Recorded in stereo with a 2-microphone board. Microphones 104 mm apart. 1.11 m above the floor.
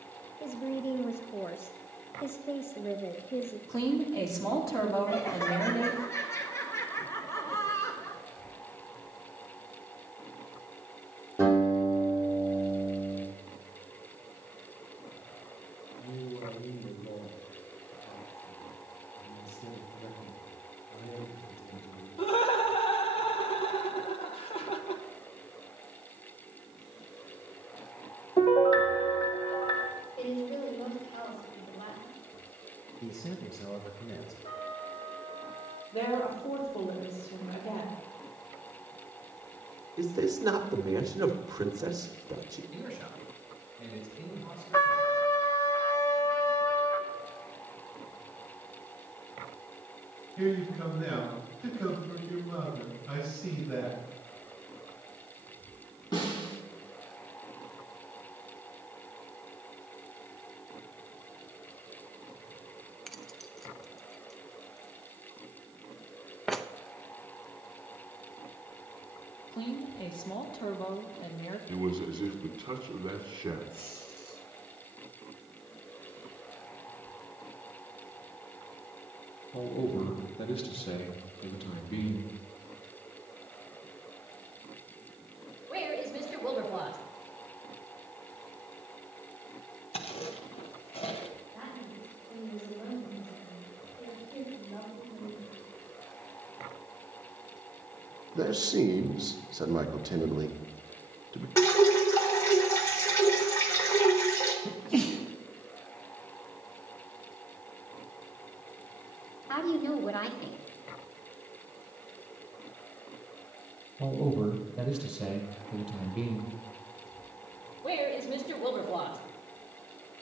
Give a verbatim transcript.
His breathing was hoarse, his face livid, his Clean a small turbo and marinate. The samples, however, commenced. There a fourth bullet was through again. Is this not the mansion of Princess Dutchy? Earshot, and it's in hospital. Here you come now to comfort your mother. I see that. Clean a small turbo and marinate. It was as if the touch of that shaft. All over, that is to say, for the time being. Where is Mister Wilberfloss? That means when he was alone in his room, it appeared to love the moon. There seems, said Michael timidly, to be... How do you know what I think? All over, that is to say, for the time being. Where is Mister Wilberfloss?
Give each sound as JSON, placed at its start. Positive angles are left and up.
{"t": 0.4, "sound": "a woman speaking", "side_deg": 25, "distance_m": 0.8}
{"t": 3.7, "sound": "a woman speaking", "side_deg": 30, "distance_m": 2.5}
{"t": 5.1, "sound": "laughter", "side_deg": 25, "distance_m": 0.6}
{"t": 11.4, "sound": "a guitar", "side_deg": 25, "distance_m": 6.5}
{"t": 16.0, "sound": "a man speaking", "side_deg": 85, "distance_m": 1.6}
{"t": 22.2, "sound": "laughter", "side_deg": 65, "distance_m": 1.1}
{"t": 28.4, "sound": "a piano", "side_deg": 50, "distance_m": 1.1}
{"t": 30.2, "sound": "a woman speaking", "side_deg": 75, "distance_m": 4.0}
{"t": 33.0, "sound": "a man speaking", "side_deg": 30, "distance_m": 0.9}
{"t": 34.4, "sound": "a trumpet", "side_deg": 55, "distance_m": 2.5}
{"t": 35.9, "sound": "a woman speaking", "side_deg": 80, "distance_m": 2.5}
{"t": 40.0, "sound": "a man speaking", "side_deg": -35, "distance_m": 1.1}
{"t": 42.7, "sound": "a man speaking", "side_deg": 5, "distance_m": 4.5}
{"t": 44.7, "sound": "a trumpet", "side_deg": 25, "distance_m": 0.9}
{"t": 50.4, "sound": "a man speaking", "side_deg": 10, "distance_m": 6.0}
{"t": 56.1, "sound": "a snare drum", "side_deg": 45, "distance_m": 4.0}
{"t": 63.1, "sound": "keys jangling", "side_deg": 5, "distance_m": 0.6}
{"t": 69.5, "sound": "a woman speaking", "side_deg": 50, "distance_m": 1.4}
{"t": 71.7, "sound": "a man speaking", "side_deg": -40, "distance_m": 1.3}
{"t": 73.7, "sound": "a squeak", "side_deg": 55, "distance_m": 5.5}
{"t": 79.5, "sound": "a man speaking", "side_deg": 65, "distance_m": 2.0}
{"t": 85.7, "sound": "a woman speaking", "side_deg": 10, "distance_m": 3.5}
{"t": 89.9, "sound": "chewing", "side_deg": 70, "distance_m": 0.9}
{"t": 91.5, "sound": "a woman speaking", "side_deg": 15, "distance_m": 5.0}
{"t": 98.3, "sound": "a man speaking", "side_deg": -40, "distance_m": 0.8}
{"t": 101.6, "sound": "dripping", "side_deg": 30, "distance_m": 1.2}
{"t": 104.7, "sound": "a sneeze", "side_deg": 10, "distance_m": 0.8}
{"t": 109.5, "sound": "a woman speaking", "side_deg": 30, "distance_m": 1.3}
{"t": 114.0, "sound": "a man speaking", "side_deg": -5, "distance_m": 4.0}
{"t": 117.8, "sound": "a woman speaking", "side_deg": 60, "distance_m": 1.9}